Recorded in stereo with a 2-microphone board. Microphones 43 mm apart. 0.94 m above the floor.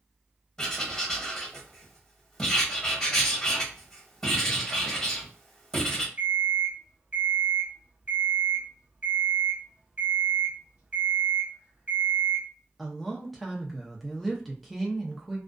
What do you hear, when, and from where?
0.6 s writing: 15° left (ahead or behind), 1.4 m
6.2 s an alarm clock: 30° right (ahead or behind), 1.5 m
12.8 s a woman speaking: 5° left (ahead or behind), 0.5 m